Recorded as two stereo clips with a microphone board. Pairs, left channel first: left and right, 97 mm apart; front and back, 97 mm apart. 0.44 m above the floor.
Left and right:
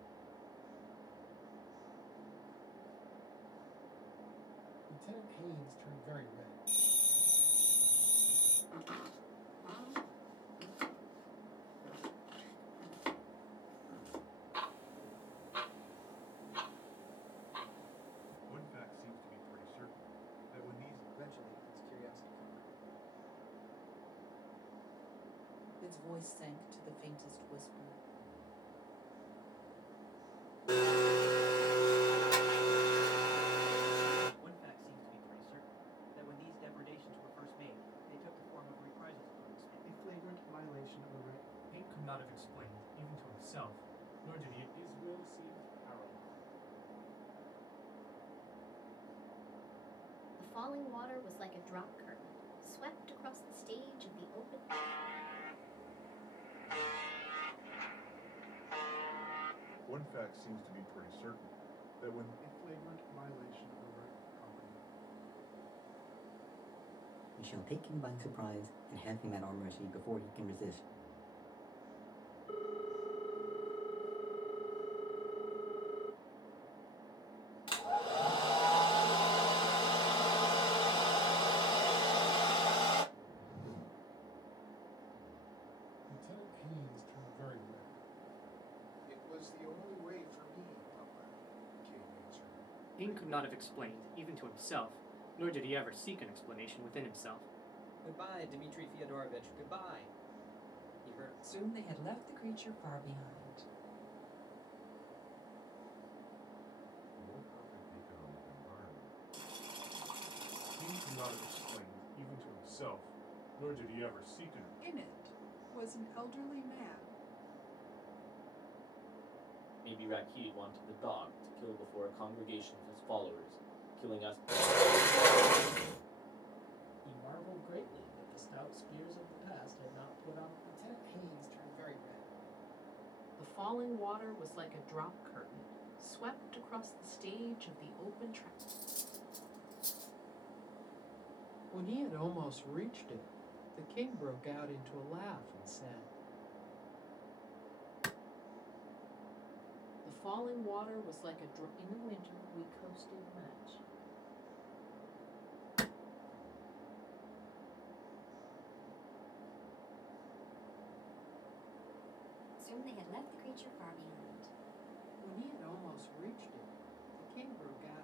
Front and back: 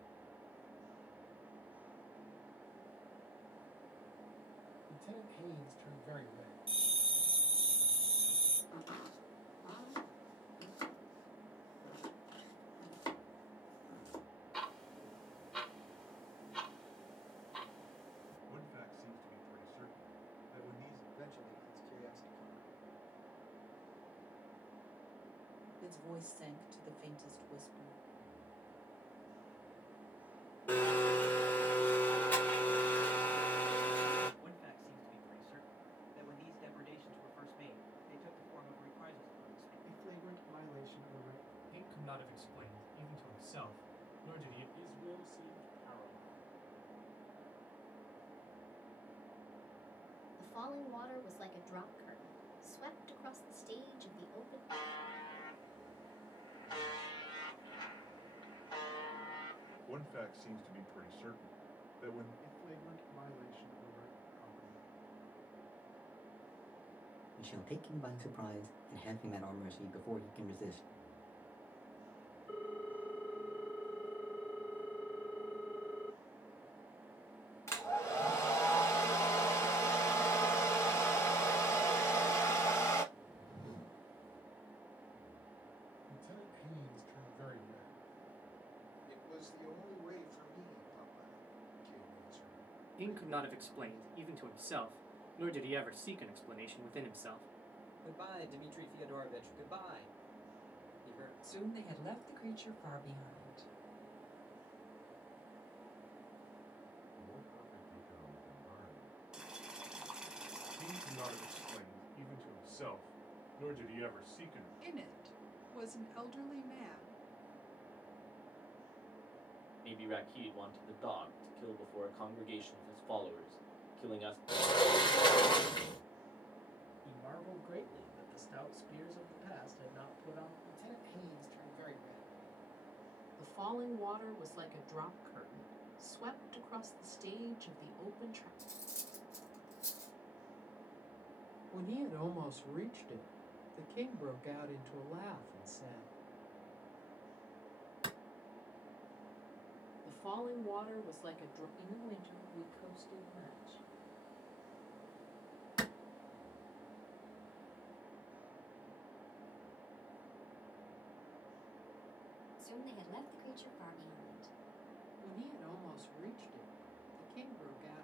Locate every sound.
4.9 s a man speaking: 55° left, 2 m
6.7 s a bell: 165° left, 0.9 m
8.7 s chopping: 15° right, 1.3 m
14.5 s ticking: 70° right, 0.7 m
18.5 s a man speaking: 145° left, 1.3 m
21.1 s a man speaking: 45° left, 1.2 m
25.8 s a woman speaking: 125° left, 1.0 m
30.7 s a blender: 65° left, 1.0 m
34.4 s a man speaking: 105° left, 1.7 m
39.9 s a man speaking: 135° left, 1.3 m
41.7 s a man speaking: 45° left, 2.5 m
44.7 s a man speaking: 40° left, 2 m
50.4 s a woman speaking: 25° left, 0.9 m
54.7 s a buzzer: 35° left, 2 m
59.9 s a man speaking: 80° left, 1.7 m
62.4 s a man speaking: 45° left, 1.0 m
67.4 s a man speaking: 50° left, 0.9 m
72.5 s a ringtone: 75° left, 2 m
77.7 s a hair dryer: 60° left, 1.1 m
83.1 s a whoosh: 40° left, 2.5 m
86.1 s a man speaking: 65° left, 2.5 m
89.1 s a man speaking: 30° left, 1.8 m
93.0 s a man speaking: 145° left, 0.7 m
98.0 s a man speaking: 160° right, 1.0 m
101.4 s a woman speaking: 40° left, 2.5 m
107.2 s a man speaking: 40° left, 2.5 m
109.3 s boiling: 100° right, 0.6 m
110.8 s a man speaking: 80° left, 1.3 m
114.8 s a woman speaking: 100° left, 0.8 m
119.8 s a man speaking: 75° left, 1.1 m
124.5 s a sliding door: 30° left, 0.6 m
127.0 s a man speaking: 100° left, 2 m
130.7 s a man speaking: 40° left, 1.6 m
133.4 s a woman speaking: 160° left, 1.2 m
138.6 s cutlery clinking: 55° left, 0.9 m
141.7 s a woman speaking: 155° left, 1.2 m
148.0 s a clap: straight behind, 1.0 m
150.1 s a woman speaking: 60° left, 1.6 m
151.8 s a woman speaking: 15° left, 1.5 m
155.8 s a clap: 40° left, 2.5 m
162.6 s a woman speaking: 20° left, 2 m
165.2 s a woman speaking: 95° left, 1.4 m